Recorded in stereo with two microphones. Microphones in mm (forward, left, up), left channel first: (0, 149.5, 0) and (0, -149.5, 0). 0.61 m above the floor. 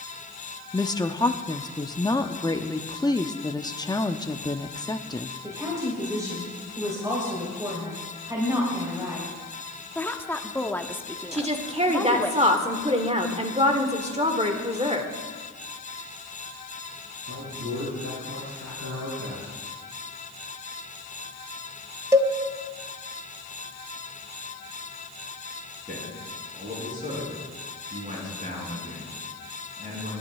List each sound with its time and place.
0.7 s a woman speaking: 15° left (ahead or behind), 0.6 m
5.4 s a woman speaking: 10° right (ahead or behind), 3 m
9.9 s a woman speaking: 5° left (ahead or behind), 0.9 m
11.3 s a woman speaking: 20° right (ahead or behind), 1.5 m
17.3 s a man speaking: 65° right (ahead or behind), 5 m
22.1 s a cowbell: 10° right (ahead or behind), 0.6 m
25.9 s a man speaking: 25° right (ahead or behind), 6.5 m